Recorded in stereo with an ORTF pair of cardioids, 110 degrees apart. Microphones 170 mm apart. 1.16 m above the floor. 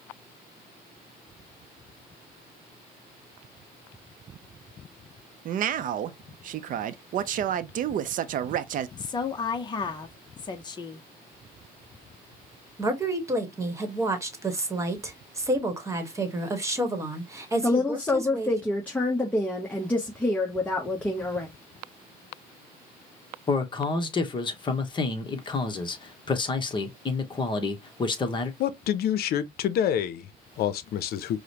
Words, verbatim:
Now, she cried, what shall I do with such a wretch as— So I have, said she. Marguerite Blakeney had watched the slight, sable-clad figure of Chauvelin as the little sober figure turned the bend and disappeared without looking around. For a cause differs from a thing it causes, precisely in the quality which the latter— What did you shoot today? Asked Missus Hoop.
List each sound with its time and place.
5.5 s a man speaking: 55° right, 0.5 m
9.0 s a woman speaking: 25° left, 0.6 m
12.8 s a woman speaking: 15° right, 1.2 m
17.6 s a woman speaking: 10° left, 0.8 m
23.5 s a man speaking: 30° left, 0.9 m
28.6 s a man speaking: 65° left, 0.6 m